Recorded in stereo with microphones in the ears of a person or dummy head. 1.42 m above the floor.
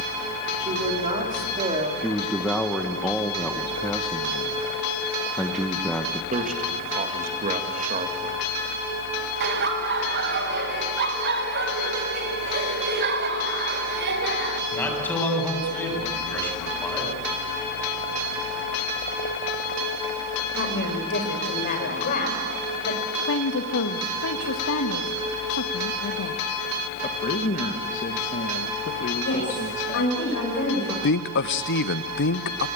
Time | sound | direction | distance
0.6 | a woman speaking | 35° right (ahead or behind) | 3.5 m
2.0 | a man speaking | 5° left (ahead or behind) | 1.2 m
6.3 | a man speaking | 35° right (ahead or behind) | 2 m
9.4 | laughter | 65° right (ahead or behind) | 1.8 m
14.7 | a man speaking | 5° left (ahead or behind) | 8.5 m
20.5 | a woman speaking | 45° left (ahead or behind) | 5 m
23.3 | a woman speaking | 70° left (ahead or behind) | 1.5 m
27.0 | a man speaking | 35° left (ahead or behind) | 1.9 m
29.2 | a woman speaking | 65° left (ahead or behind) | 6.5 m
31.0 | a man speaking | 55° left (ahead or behind) | 0.8 m